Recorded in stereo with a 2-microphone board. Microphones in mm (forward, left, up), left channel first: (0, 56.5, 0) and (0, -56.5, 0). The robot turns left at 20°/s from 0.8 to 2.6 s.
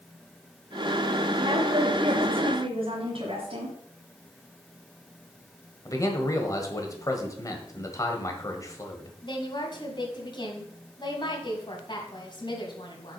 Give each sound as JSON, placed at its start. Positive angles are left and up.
{"t": 1.4, "sound": "a woman speaking", "side_deg": -50, "distance_m": 1.9}
{"t": 5.8, "sound": "a man speaking", "side_deg": 30, "distance_m": 1.4}
{"t": 9.2, "sound": "a woman speaking", "side_deg": 45, "distance_m": 2.0}